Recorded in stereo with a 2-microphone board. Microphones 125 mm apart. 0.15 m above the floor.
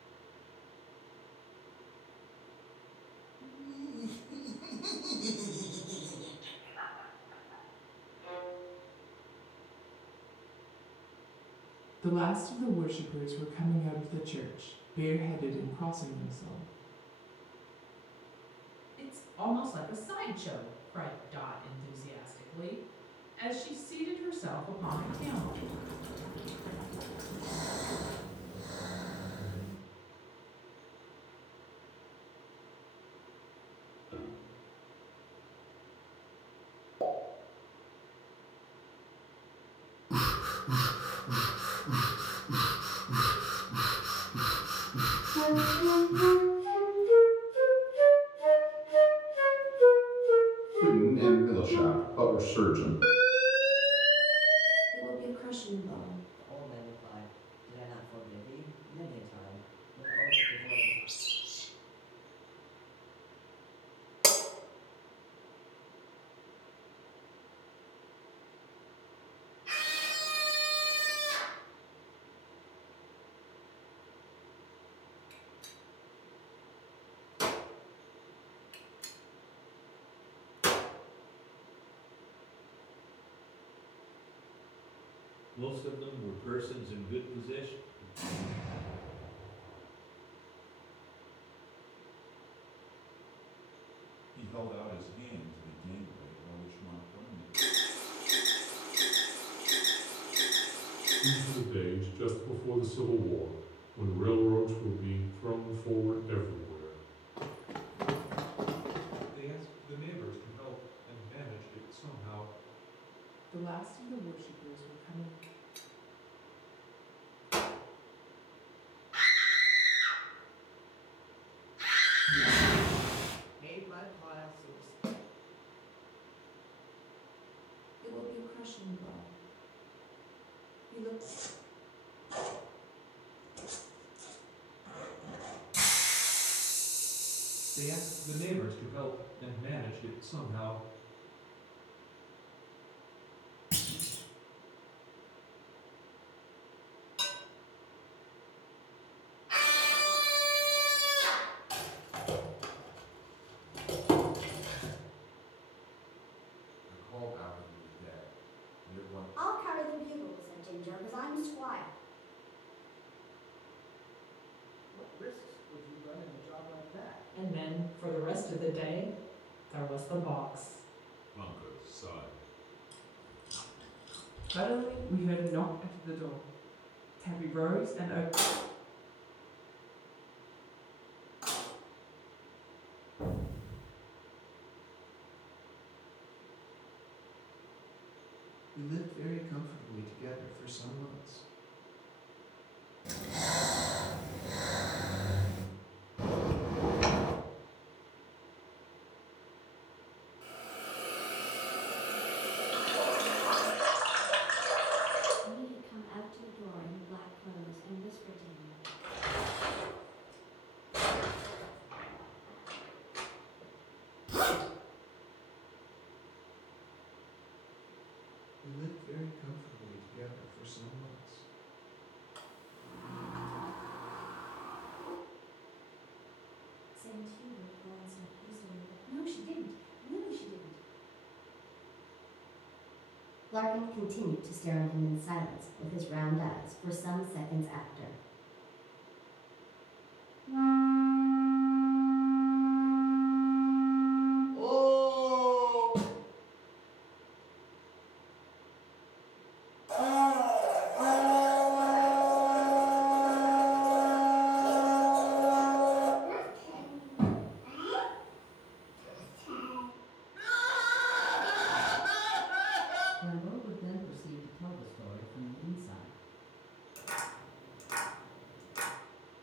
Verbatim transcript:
The last of the worshippers were coming out of the church, bareheaded and crossing themselves. It's almost like a sideshow, cried Dot enthusiastically, as she seated herself upon a camel. Written in middle shop, published surgeon. It will be a crushing blow. The old man replied, did I not forgive thee? Many a time, with oaths before Most of them were persons in good position. He held out his hand to the gangway by which Montgomery. These were the days just before the Civil War, when railroads were being thrown forward everywhere. They asked the neighbors to help and managed it somehow. The last of the worshippers were coming. Made by classes. It will be a crushing blow. He looked. They asked the neighbors to help and managed it somehow. I'll carry the bugles, said Ginger, because I'm squire. What risks would you run in a job like that? And then, for the rest of the day, there was the box. Bunker sighed. Suddenly, we heard a knock at the door. Tabby rose and opened. We lived very comfortably together for some months. He had come out to the door in black clothes and whispered to him. We lived very comfortably together for some months. Saint Hubert glanced up easily, but no, she didn't. No, she didn't. Larkin continued to stare at him in silence with his round eyes for some seconds after. Flambeau would then proceed to tell the story from the inside.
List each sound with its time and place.
3.4 s laughter: 30° left (ahead or behind), 1.4 m; by 7.6 s 20° right (ahead or behind), 2 m
8.2 s a violin: 70° right (ahead or behind), 1.6 m
12.0 s a woman speaking: 25° left (ahead or behind), 1.7 m
19.0 s a woman speaking: 25° right (ahead or behind), 1.3 m
24.8 s boiling: 35° right (ahead or behind), 1.2 m
27.1 s breathing: 35° right (ahead or behind), 1.4 m
34.1 s a piano: 55° left (ahead or behind), 0.8 m
37.0 s a pop: 25° left (ahead or behind), 0.7 m
40.1 s breathing: centre (ahead or behind), 0.6 m
45.4 s a flute: 60° left (ahead or behind), 1.0 m
50.8 s a man speaking: 25° left (ahead or behind), 1.1 m
53.0 s an alarm: 50° right (ahead or behind), 1.3 m
54.9 s a woman speaking: 5° left (ahead or behind), 1.4 m
56.4 s a man speaking: 20° right (ahead or behind), 1.2 m
60.0 s a bird: 45° right (ahead or behind), 1.4 m
64.2 s breaking glass: 5° left (ahead or behind), 0.7 m
69.7 s a scream: 40° right (ahead or behind), 1.8 m
75.3 s a gunshot: 35° right (ahead or behind), 0.8 m
78.7 s a gunshot: 20° left (ahead or behind), 0.6 m
85.5 s a man speaking: 40° right (ahead or behind), 1.7 m
88.2 s an explosion: 15° left (ahead or behind), 1.6 m
94.3 s a man speaking: 20° left (ahead or behind), 1.4 m
97.5 s an alarm: 20° right (ahead or behind), 0.7 m
101.2 s a man speaking: 35° right (ahead or behind), 1.3 m
107.4 s running footsteps: 30° left (ahead or behind), 0.6 m; by 109.2 s 55° right (ahead or behind), 0.9 m
109.3 s a man speaking: 30° right (ahead or behind), 1.7 m
113.5 s a woman speaking: 25° right (ahead or behind), 1.5 m
115.4 s a gunshot: 15° left (ahead or behind), 0.9 m
119.1 s a scream: centre (ahead or behind), 1.4 m
122.3 s a whoosh: 50° right (ahead or behind), 0.5 m
123.6 s a woman speaking: 10° left (ahead or behind), 1.4 m
125.0 s a snare drum: 25° right (ahead or behind), 0.5 m
128.0 s a woman speaking: 10° left (ahead or behind), 1.4 m
131.2 s a zipper: 60° right (ahead or behind), 0.7 m
135.7 s a hiss: centre (ahead or behind), 1.3 m
137.8 s a man speaking: 35° right (ahead or behind), 1.9 m
143.7 s a clunk: 20° left (ahead or behind), 0.7 m
147.2 s dishes clattering: 45° right (ahead or behind), 1.3 m
149.5 s a scream: 45° right (ahead or behind), 1.6 m
151.7 s a rattle: 50° left (ahead or behind), 0.6 m
156.9 s a man speaking: 15° left (ahead or behind), 1.4 m
159.4 s a woman speaking: 10° left (ahead or behind), 1.2 m
164.9 s a man speaking: 10° right (ahead or behind), 1.4 m
167.3 s a woman speaking: 15° left (ahead or behind), 1.2 m
171.3 s a man speaking: 5° right (ahead or behind), 1.1 m
172.9 s chewing: 80° left, 1.1 m
174.5 s a woman speaking: 15° right (ahead or behind), 1.8 m
178.3 s dishes clattering: 50° right (ahead or behind), 1.3 m
181.4 s dishes clattering: 5° right (ahead or behind), 0.9 m
183.2 s an explosion: 10° left (ahead or behind), 1.5 m
188.8 s a man speaking: 25° right (ahead or behind), 1.6 m
193.1 s breathing: 5° right (ahead or behind), 0.7 m
196.2 s a bell: 10° right (ahead or behind), 1.3 m
200.4 s a hiss: 40° right (ahead or behind), 0.9 m
202.7 s a running tap: 10° left (ahead or behind), 1.2 m
205.4 s a woman speaking: 5° right (ahead or behind), 1.4 m
208.8 s crumpling: 25° right (ahead or behind), 1.6 m
214.3 s a zipper: 40° right (ahead or behind), 0.9 m
218.6 s a man speaking: 25° right (ahead or behind), 1.8 m
222.3 s a sliding door: 20° right (ahead or behind), 0.9 m
226.9 s a woman speaking: 20° right (ahead or behind), 2.0 m
229.1 s a woman speaking: 15° right (ahead or behind), 1.9 m
233.5 s a woman speaking: 35° right (ahead or behind), 1.8 m
240.5 s a flute: 35° right (ahead or behind), 1.3 m
244.5 s a shout: 25° right (ahead or behind), 1.8 m
245.9 s a snare drum: 50° right (ahead or behind), 0.8 m
249.9 s a blender: 45° right (ahead or behind), 2.0 m
256.2 s a child speaking: 45° right (ahead or behind), 1.8 m
260.4 s crying: 5° left (ahead or behind), 0.9 m
263.2 s a man speaking: 40° left (ahead or behind), 1.6 m
266.9 s tapping: 30° left (ahead or behind), 1.6 m